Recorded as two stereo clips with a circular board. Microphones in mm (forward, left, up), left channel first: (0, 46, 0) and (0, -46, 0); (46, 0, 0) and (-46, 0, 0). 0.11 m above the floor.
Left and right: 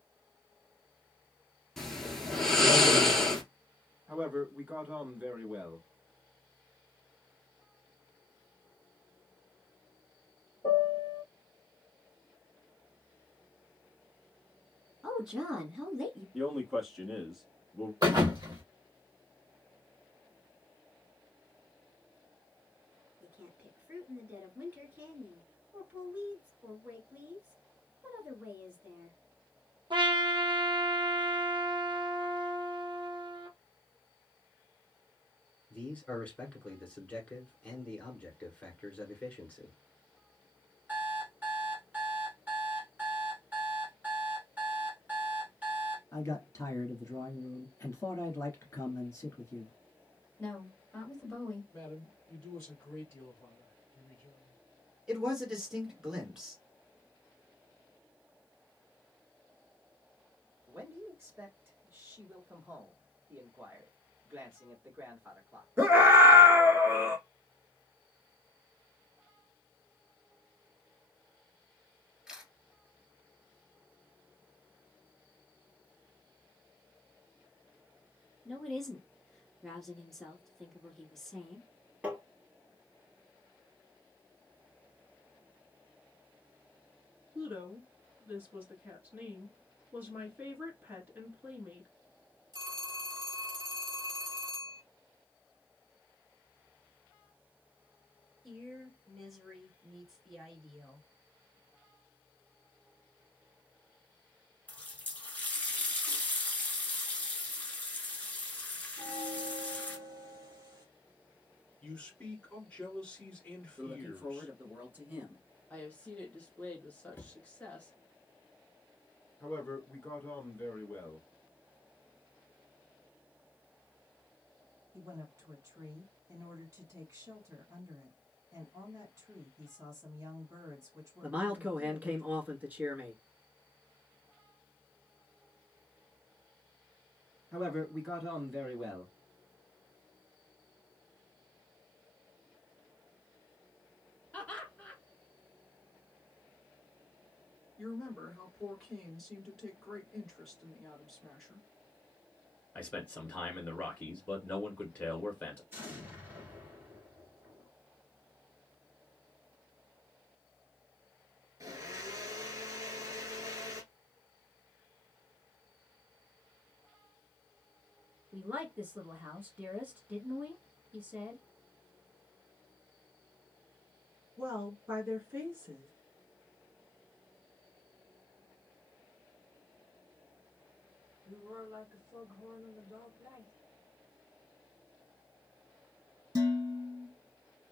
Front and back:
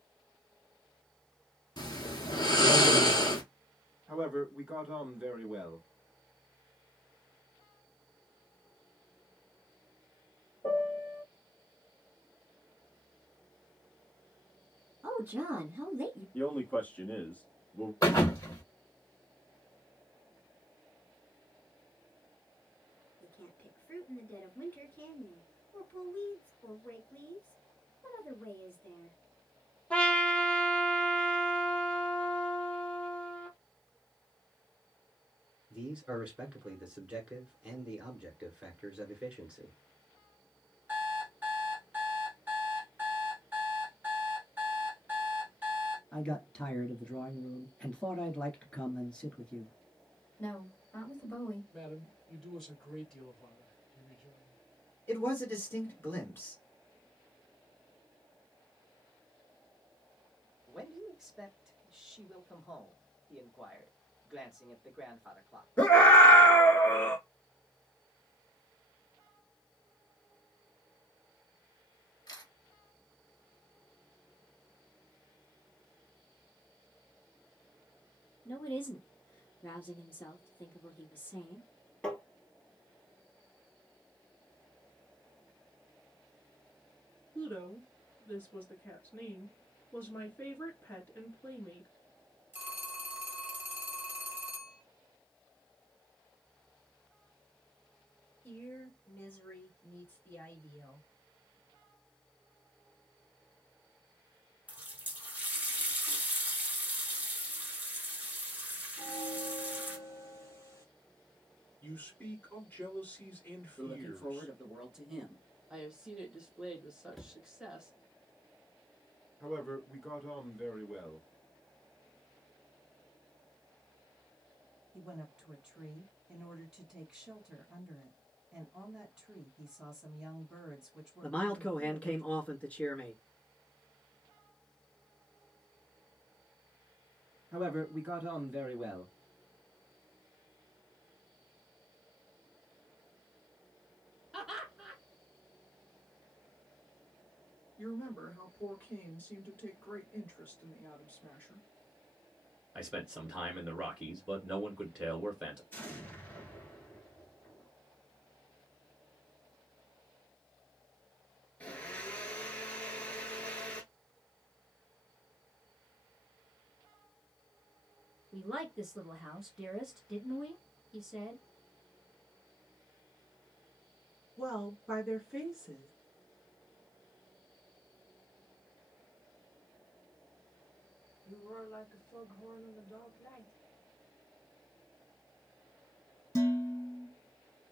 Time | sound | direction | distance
1.8 | snoring | 5° left | 0.9 m
4.1 | a man speaking | 125° right | 1.1 m
10.6 | a piano | 55° left | 0.8 m
15.0 | a woman speaking | 165° right | 1.6 m
16.3 | a man speaking | 5° right | 1.1 m
18.0 | a thud | 50° right | 1.3 m
23.2 | a woman speaking | 45° right | 1.6 m
29.9 | a trumpet | 75° right | 0.6 m
35.7 | a man speaking | 130° left | 1.2 m
40.9 | an alarm clock | 135° right | 1.0 m
46.1 | a man speaking | 70° left | 1.3 m
50.4 | a woman speaking | 30° left | 1.8 m
51.7 | a man speaking | 75° left | 1.3 m
55.1 | a man speaking | 15° right | 1.7 m
60.7 | a man speaking | 105° right | 1.3 m
65.8 | a scream | 60° right | 1.7 m
72.3 | a camera shutter | 15° right | 1.3 m
78.5 | a woman speaking | 10° left | 1.1 m
82.0 | tapping | 55° right | 1.2 m
87.3 | a woman speaking | 45° right | 1.2 m
92.5 | a phone ringing | 115° right | 1.4 m
98.4 | a woman speaking | 5° right | 1.8 m
104.7 | a running tap | 135° left | 0.8 m
109.0 | a bell | 50° right | 1.0 m
111.8 | a man speaking | 35° left | 1.5 m
113.8 | a woman speaking | 110° right | 1.1 m
115.7 | a woman speaking | 115° left | 1.5 m
117.1 | a cupboard door | 85° left | 0.6 m
119.4 | a man speaking | 85° left | 1.2 m
124.9 | a woman speaking | 100° right | 1.8 m
131.2 | a man speaking | 55° right | 1.1 m
137.5 | a man speaking | 170° right | 1.7 m
144.3 | laughter | 100° left | 1.2 m
147.8 | a woman speaking | 5° left | 1.7 m
152.8 | a man speaking | 125° left | 1.3 m
155.7 | an explosion | 50° right | 1.4 m
161.6 | a blender | 65° right | 0.8 m
168.3 | a woman speaking | 100° right | 1.1 m
174.4 | a woman speaking | 100° right | 1.2 m
181.2 | a woman speaking | 70° right | 1.9 m
186.3 | dishes clattering | 50° right | 1.7 m